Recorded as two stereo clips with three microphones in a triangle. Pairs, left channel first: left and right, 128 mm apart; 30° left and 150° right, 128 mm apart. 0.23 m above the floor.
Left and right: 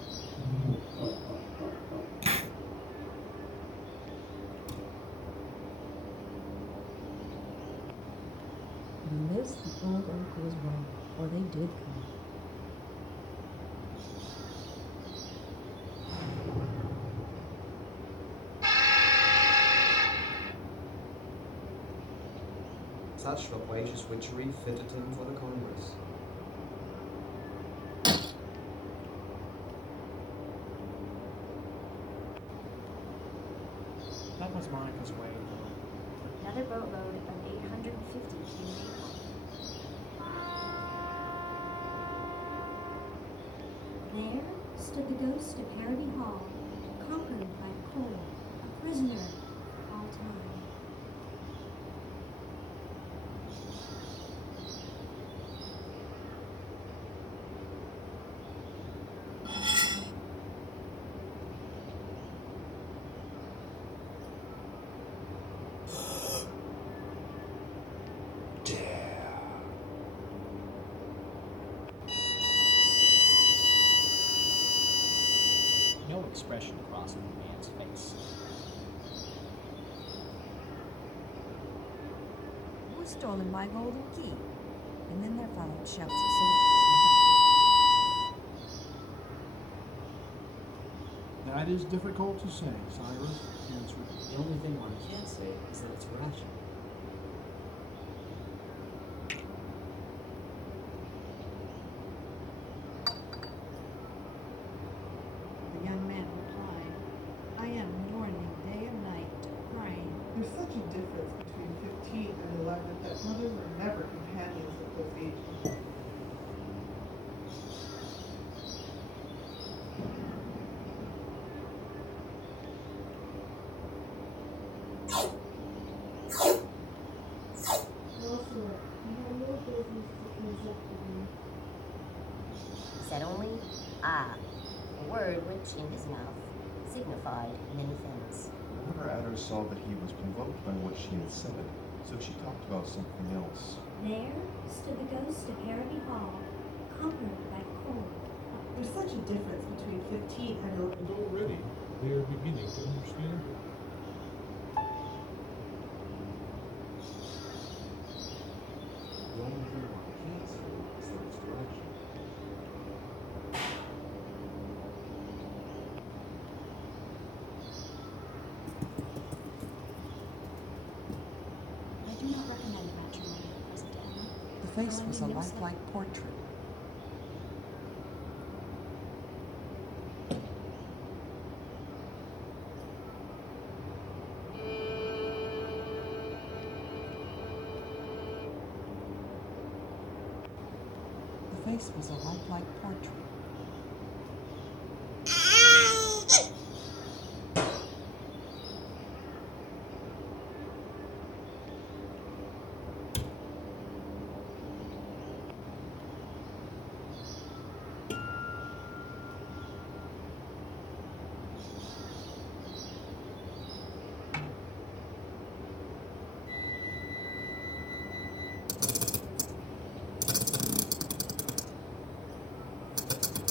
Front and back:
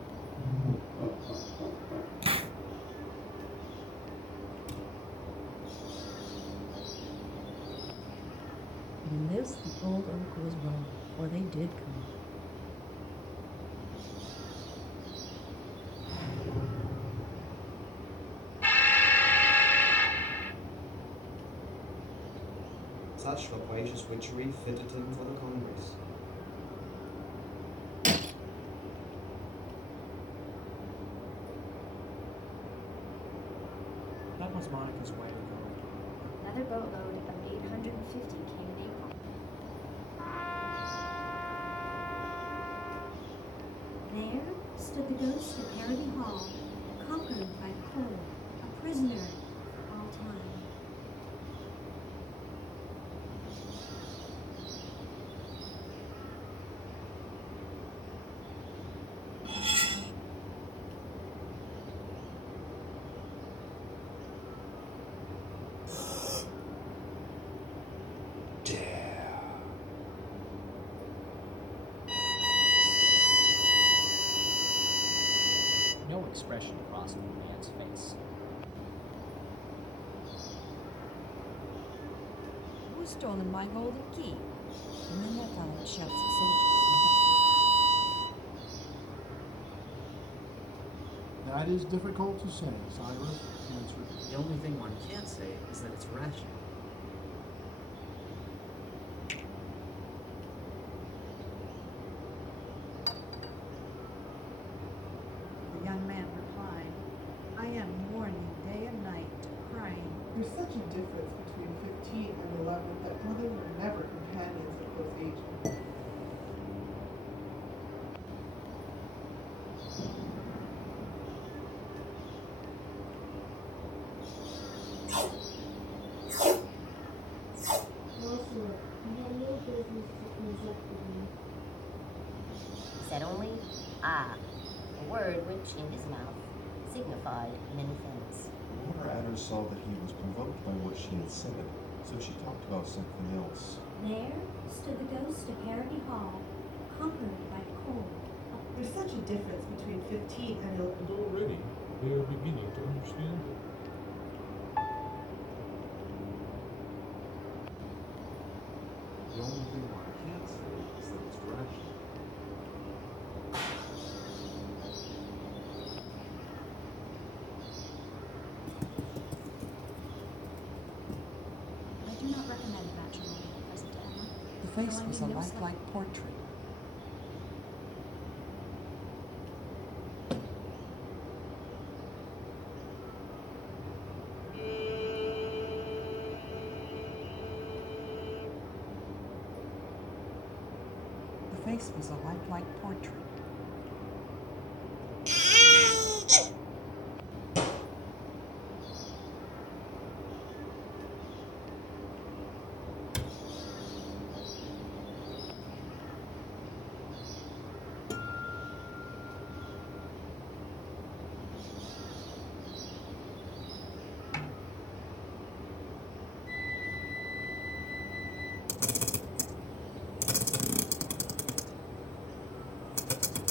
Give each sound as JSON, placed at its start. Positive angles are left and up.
{"t": 0.4, "sound": "laughter", "azimuth_deg": -50, "distance_m": 6.0}
{"t": 2.2, "sound": "a hiss", "azimuth_deg": -115, "distance_m": 0.9}
{"t": 4.7, "sound": "a cupboard door", "azimuth_deg": -140, "distance_m": 4.0}
{"t": 9.1, "sound": "a woman speaking", "azimuth_deg": -70, "distance_m": 1.1}
{"t": 16.0, "sound": "a whoosh", "azimuth_deg": -25, "distance_m": 5.0}
{"t": 18.6, "sound": "an alarm", "azimuth_deg": -40, "distance_m": 2.0}
{"t": 23.2, "sound": "a man speaking", "azimuth_deg": -125, "distance_m": 4.5}
{"t": 28.1, "sound": "breaking glass", "azimuth_deg": -145, "distance_m": 1.0}
{"t": 34.4, "sound": "a man speaking", "azimuth_deg": -115, "distance_m": 2.0}
{"t": 36.4, "sound": "a woman speaking", "azimuth_deg": -25, "distance_m": 2.5}
{"t": 40.2, "sound": "a trumpet", "azimuth_deg": -50, "distance_m": 2.5}
{"t": 44.0, "sound": "a woman speaking", "azimuth_deg": -35, "distance_m": 5.5}
{"t": 59.5, "sound": "cutlery clinking", "azimuth_deg": -130, "distance_m": 0.8}
{"t": 65.9, "sound": "breathing", "azimuth_deg": 155, "distance_m": 1.2}
{"t": 68.7, "sound": "whispering", "azimuth_deg": -120, "distance_m": 9.0}
{"t": 72.1, "sound": "a violin", "azimuth_deg": 130, "distance_m": 0.9}
{"t": 76.0, "sound": "a man speaking", "azimuth_deg": -110, "distance_m": 1.6}
{"t": 82.9, "sound": "a woman speaking", "azimuth_deg": 35, "distance_m": 1.2}
{"t": 86.1, "sound": "a violin", "azimuth_deg": 175, "distance_m": 0.7}
{"t": 91.4, "sound": "a man speaking", "azimuth_deg": -105, "distance_m": 1.8}
{"t": 94.3, "sound": "a man speaking", "azimuth_deg": -60, "distance_m": 3.5}
{"t": 99.3, "sound": "a finger snap", "azimuth_deg": 10, "distance_m": 7.0}
{"t": 103.1, "sound": "a clink", "azimuth_deg": -155, "distance_m": 1.9}
{"t": 105.7, "sound": "a woman speaking", "azimuth_deg": -80, "distance_m": 3.0}
{"t": 110.3, "sound": "a woman speaking", "azimuth_deg": -100, "distance_m": 9.5}
{"t": 115.7, "sound": "dishes clattering", "azimuth_deg": -65, "distance_m": 5.5}
{"t": 120.0, "sound": "an explosion", "azimuth_deg": 40, "distance_m": 1.4}
{"t": 125.1, "sound": "tape being pulled", "azimuth_deg": -135, "distance_m": 2.0}
{"t": 128.2, "sound": "a woman speaking", "azimuth_deg": -105, "distance_m": 9.5}
{"t": 133.0, "sound": "a woman speaking", "azimuth_deg": 150, "distance_m": 1.8}
{"t": 138.7, "sound": "a man speaking", "azimuth_deg": 10, "distance_m": 7.0}
{"t": 143.9, "sound": "a woman speaking", "azimuth_deg": -100, "distance_m": 7.5}
{"t": 148.8, "sound": "a woman speaking", "azimuth_deg": -130, "distance_m": 7.5}
{"t": 151.0, "sound": "a man speaking", "azimuth_deg": 60, "distance_m": 4.5}
{"t": 154.8, "sound": "a piano", "azimuth_deg": 100, "distance_m": 1.9}
{"t": 159.3, "sound": "a man speaking", "azimuth_deg": -65, "distance_m": 2.5}
{"t": 163.5, "sound": "a gunshot", "azimuth_deg": -90, "distance_m": 4.5}
{"t": 168.7, "sound": "footsteps", "azimuth_deg": -70, "distance_m": 0.8}
{"t": 172.1, "sound": "a woman speaking", "azimuth_deg": 65, "distance_m": 3.0}
{"t": 174.6, "sound": "a woman speaking", "azimuth_deg": -125, "distance_m": 1.4}
{"t": 180.3, "sound": "a thud", "azimuth_deg": -65, "distance_m": 1.9}
{"t": 184.5, "sound": "a violin", "azimuth_deg": 40, "distance_m": 1.7}
{"t": 191.5, "sound": "a woman speaking", "azimuth_deg": 105, "distance_m": 1.7}
{"t": 195.3, "sound": "a baby crying", "azimuth_deg": -155, "distance_m": 1.7}
{"t": 197.6, "sound": "a gunshot", "azimuth_deg": 15, "distance_m": 5.0}
{"t": 203.1, "sound": "a cupboard door", "azimuth_deg": 125, "distance_m": 1.0}
{"t": 208.1, "sound": "a guitar", "azimuth_deg": 90, "distance_m": 1.1}
{"t": 214.3, "sound": "a snare drum", "azimuth_deg": -25, "distance_m": 2.5}
{"t": 216.5, "sound": "a flute", "azimuth_deg": -55, "distance_m": 6.5}
{"t": 218.7, "sound": "a camera shutter", "azimuth_deg": -40, "distance_m": 1.4}